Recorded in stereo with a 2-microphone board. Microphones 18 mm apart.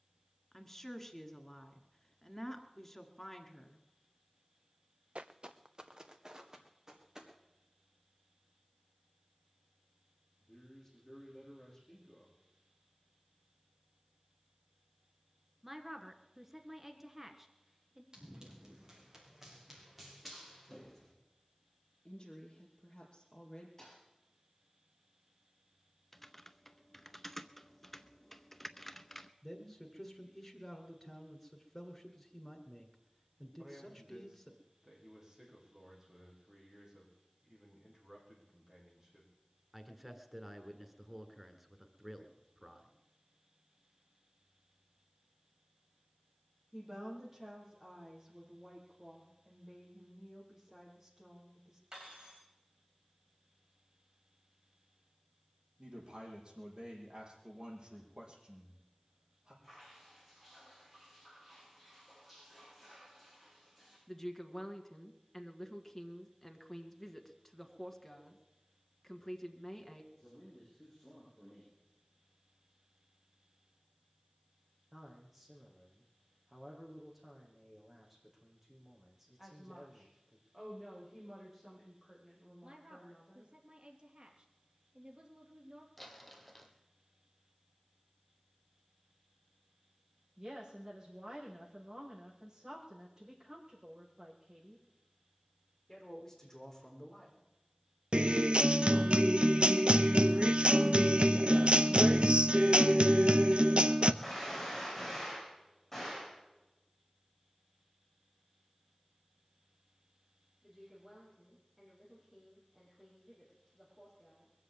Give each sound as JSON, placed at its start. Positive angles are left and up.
{"t": 0.5, "sound": "a woman speaking", "side_deg": 20, "distance_m": 1.5}
{"t": 5.2, "sound": "footsteps", "side_deg": -80, "distance_m": 0.6}
{"t": 10.4, "sound": "a man speaking", "side_deg": 10, "distance_m": 6.0}
{"t": 15.6, "sound": "a woman speaking", "side_deg": -15, "distance_m": 1.3}
{"t": 18.1, "sound": "running footsteps", "side_deg": -40, "distance_m": 6.0}
{"t": 22.1, "sound": "a woman speaking", "side_deg": 30, "distance_m": 2.5}
{"t": 23.8, "sound": "a thud", "side_deg": 20, "distance_m": 7.5}
{"t": 26.1, "sound": "typing on a keyboard", "side_deg": 15, "distance_m": 0.7}
{"t": 29.4, "sound": "a man speaking", "side_deg": 10, "distance_m": 1.8}
{"t": 33.6, "sound": "a man speaking", "side_deg": -30, "distance_m": 6.5}
{"t": 39.7, "sound": "a man speaking", "side_deg": -5, "distance_m": 1.6}
{"t": 46.7, "sound": "a woman speaking", "side_deg": -25, "distance_m": 5.0}
{"t": 51.9, "sound": "cutlery clinking", "side_deg": -45, "distance_m": 7.0}
{"t": 55.8, "sound": "a man speaking", "side_deg": -50, "distance_m": 5.0}
{"t": 59.6, "sound": "dripping", "side_deg": -10, "distance_m": 8.5}
{"t": 64.1, "sound": "a woman speaking", "side_deg": 15, "distance_m": 1.5}
{"t": 70.1, "sound": "a man speaking", "side_deg": 0, "distance_m": 7.5}
{"t": 74.9, "sound": "a man speaking", "side_deg": -10, "distance_m": 5.5}
{"t": 79.4, "sound": "a woman speaking", "side_deg": -5, "distance_m": 9.0}
{"t": 82.6, "sound": "a woman speaking", "side_deg": -55, "distance_m": 3.0}
{"t": 86.0, "sound": "crumpling", "side_deg": 0, "distance_m": 1.8}
{"t": 90.4, "sound": "a woman speaking", "side_deg": -40, "distance_m": 6.5}
{"t": 95.9, "sound": "a man speaking", "side_deg": 15, "distance_m": 6.0}
{"t": 98.1, "sound": "a guitar", "side_deg": -60, "distance_m": 0.5}
{"t": 104.2, "sound": "a gunshot", "side_deg": 15, "distance_m": 8.5}
{"t": 110.6, "sound": "a woman speaking", "side_deg": -15, "distance_m": 4.5}